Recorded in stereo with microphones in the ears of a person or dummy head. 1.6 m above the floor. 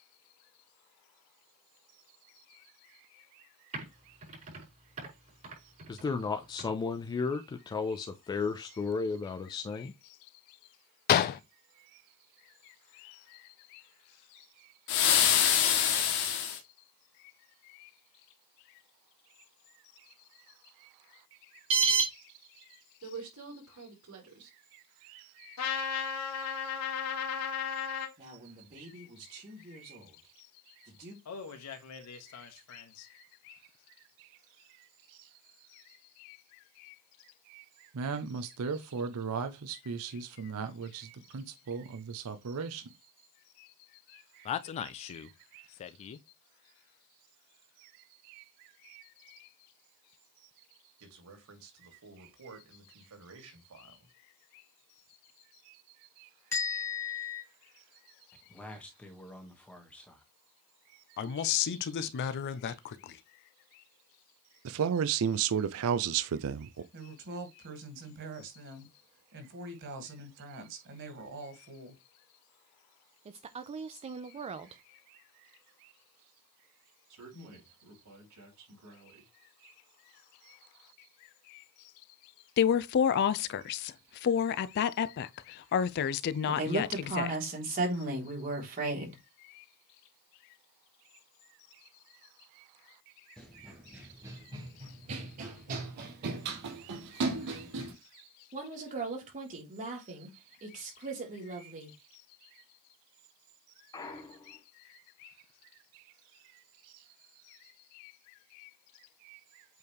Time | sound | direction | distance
3.7 | typing on a keyboard | 40° right (ahead or behind) | 5 m
5.9 | a man speaking | 25° left (ahead or behind) | 0.7 m
11.1 | a gunshot | 45° left (ahead or behind) | 0.6 m
14.9 | frying | 45° left (ahead or behind) | 1.4 m
21.7 | an alarm | 30° right (ahead or behind) | 1.2 m
23.0 | a woman speaking | 80° right | 4 m
25.6 | a trumpet | 75° left (ahead or behind) | 2 m
28.2 | a man speaking | 35° right (ahead or behind) | 3.5 m
31.2 | a man speaking | 70° left (ahead or behind) | 1.8 m
37.9 | a man speaking | 80° right | 1.0 m
44.5 | a man speaking | 25° left (ahead or behind) | 0.5 m
51.0 | a man speaking | 70° right (ahead or behind) | 2.5 m
56.5 | a bell | 10° left (ahead or behind) | 2 m
58.3 | a man speaking | 5° left (ahead or behind) | 1.3 m
61.2 | a man speaking | 50° left (ahead or behind) | 0.9 m
64.7 | a man speaking | 70° right (ahead or behind) | 0.5 m
66.9 | a woman speaking | 60° right (ahead or behind) | 2 m
73.2 | a woman speaking | 30° right (ahead or behind) | 0.8 m
77.1 | a man speaking | 85° right | 4.5 m
82.6 | a woman speaking | 60° left (ahead or behind) | 0.6 m
86.5 | a woman speaking | 45° right (ahead or behind) | 3.5 m
93.4 | running footsteps | 5° left (ahead or behind) | 1.8 m
98.5 | a woman speaking | 40° right (ahead or behind) | 4 m
103.9 | a clunk | 15° left (ahead or behind) | 1.2 m